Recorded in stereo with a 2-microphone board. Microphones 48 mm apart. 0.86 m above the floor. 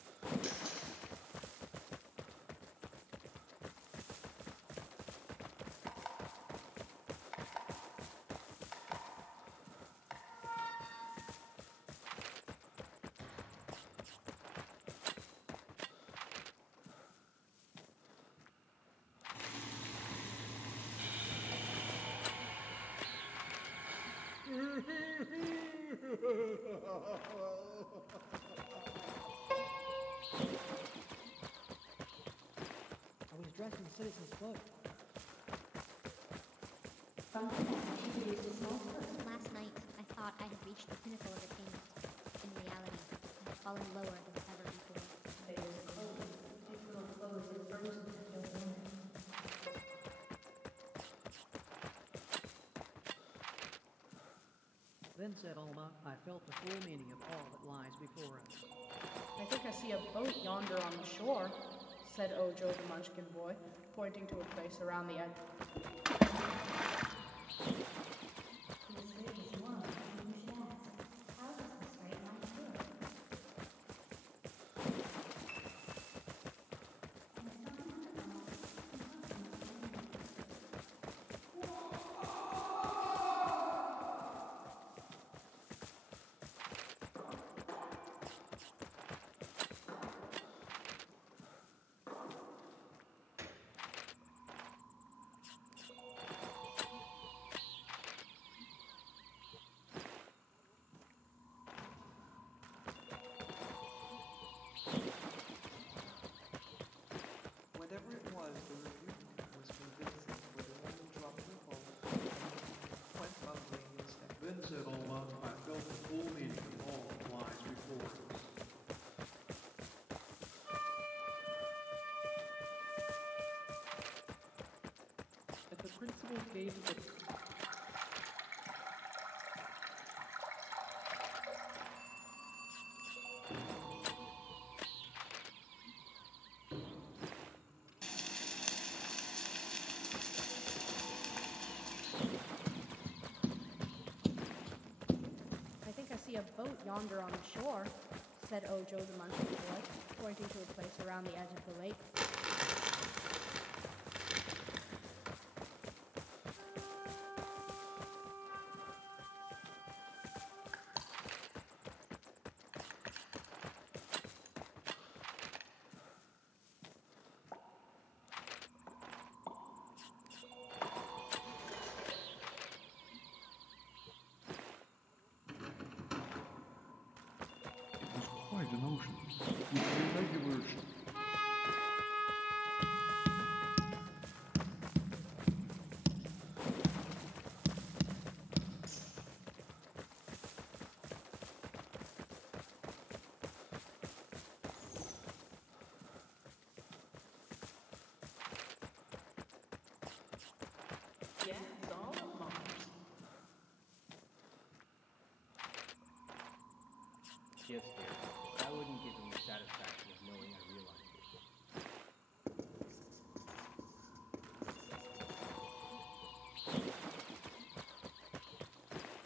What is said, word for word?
I was dressed in Citizen's clothes. Something that introduced a small foot. Last night, I thought I had reached the pinnacle of attainment. In reality, I had fallen lower than ever before. Vader's clothes. His little clothes at first had no ornament. Then, said Alma, I felt the full meaning of all that lies before us. I think I see a boat yonder on the shore, said Ojo the Munchkin boy, pointing to a place around the edge. To a straight storm, you should ask, how does the straight line feel? And if something went wrong, and something went wrong anyway. Whatever it was, the rebuke was convincing, for the woman dropped her hoe and went mumbling instead. Then, said Alma, I felt the full meaning of all that lies before us. At the principal gate of the... I think I see a boat yonder on the shore, said Ojo the Munchkin boy, pointing to a place around the edge of the lake. It was quite an ocean, with irregular sh- Yeah, it's all of Mars. Yes, dear, but I wouldn't give him the satisfaction of knowing I realized it.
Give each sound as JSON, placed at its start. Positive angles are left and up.
{"t": 0.4, "sound": "a camera shutter", "side_deg": -20, "distance_m": 6.0}
{"t": 5.9, "sound": "an alarm clock", "side_deg": 5, "distance_m": 2.5}
{"t": 10.3, "sound": "a squeak", "side_deg": 35, "distance_m": 1.1}
{"t": 13.2, "sound": "a gunshot", "side_deg": 15, "distance_m": 4.5}
{"t": 19.4, "sound": "boiling", "side_deg": 45, "distance_m": 5.0}
{"t": 21.0, "sound": "sawing", "side_deg": -40, "distance_m": 2.0}
{"t": 24.5, "sound": "laughter", "side_deg": -15, "distance_m": 0.8}
{"t": 29.5, "sound": "a piano", "side_deg": -15, "distance_m": 1.2}
{"t": 33.3, "sound": "a man speaking", "side_deg": 30, "distance_m": 0.8}
{"t": 37.3, "sound": "a woman speaking", "side_deg": 70, "distance_m": 5.0}
{"t": 39.2, "sound": "a woman speaking", "side_deg": 5, "distance_m": 0.7}
{"t": 45.4, "sound": "a woman speaking", "side_deg": 25, "distance_m": 5.5}
{"t": 49.7, "sound": "a piano", "side_deg": 70, "distance_m": 1.0}
{"t": 55.2, "sound": "a man speaking", "side_deg": -35, "distance_m": 0.6}
{"t": 59.4, "sound": "a woman speaking", "side_deg": 20, "distance_m": 1.4}
{"t": 64.3, "sound": "a whoosh", "side_deg": 35, "distance_m": 0.8}
{"t": 66.0, "sound": "a splash", "side_deg": -15, "distance_m": 0.5}
{"t": 68.9, "sound": "a woman speaking", "side_deg": -45, "distance_m": 4.5}
{"t": 75.5, "sound": "a piano", "side_deg": 25, "distance_m": 4.0}
{"t": 77.3, "sound": "a woman speaking", "side_deg": 15, "distance_m": 5.0}
{"t": 81.5, "sound": "laughter", "side_deg": 80, "distance_m": 8.5}
{"t": 87.2, "sound": "dishes clattering", "side_deg": 65, "distance_m": 7.5}
{"t": 93.4, "sound": "a gunshot", "side_deg": -75, "distance_m": 0.9}
{"t": 101.8, "sound": "a clunk", "side_deg": 85, "distance_m": 6.0}
{"t": 107.7, "sound": "a woman speaking", "side_deg": 15, "distance_m": 1.7}
{"t": 114.4, "sound": "a man speaking", "side_deg": 35, "distance_m": 2.5}
{"t": 120.7, "sound": "a flute", "side_deg": -10, "distance_m": 5.5}
{"t": 125.7, "sound": "a woman speaking", "side_deg": -35, "distance_m": 1.2}
{"t": 127.1, "sound": "a running tap", "side_deg": -85, "distance_m": 1.5}
{"t": 131.9, "sound": "a phone ringing", "side_deg": 5, "distance_m": 4.5}
{"t": 133.5, "sound": "a cupboard door", "side_deg": -80, "distance_m": 5.0}
{"t": 138.0, "sound": "frying", "side_deg": 15, "distance_m": 1.3}
{"t": 142.2, "sound": "footsteps", "side_deg": -55, "distance_m": 2.0}
{"t": 145.8, "sound": "a woman speaking", "side_deg": -20, "distance_m": 0.6}
{"t": 152.1, "sound": "crumpling", "side_deg": -20, "distance_m": 1.1}
{"t": 156.6, "sound": "a flute", "side_deg": -70, "distance_m": 3.0}
{"t": 160.7, "sound": "crushing", "side_deg": -60, "distance_m": 1.2}
{"t": 167.5, "sound": "a pop", "side_deg": 70, "distance_m": 1.6}
{"t": 171.4, "sound": "cutlery clinking", "side_deg": 70, "distance_m": 6.5}
{"t": 175.5, "sound": "a rattle", "side_deg": -10, "distance_m": 1.5}
{"t": 178.0, "sound": "a man speaking", "side_deg": 50, "distance_m": 0.9}
{"t": 179.8, "sound": "a gunshot", "side_deg": -5, "distance_m": 8.5}
{"t": 181.1, "sound": "a trumpet", "side_deg": -15, "distance_m": 1.9}
{"t": 182.8, "sound": "tapping", "side_deg": -45, "distance_m": 0.6}
{"t": 188.9, "sound": "a dropped coin", "side_deg": 90, "distance_m": 6.5}
{"t": 194.7, "sound": "a whoosh", "side_deg": -15, "distance_m": 0.6}
{"t": 201.4, "sound": "a woman speaking", "side_deg": 25, "distance_m": 3.0}
{"t": 207.7, "sound": "a man speaking", "side_deg": 45, "distance_m": 1.1}
{"t": 212.5, "sound": "writing", "side_deg": -55, "distance_m": 1.1}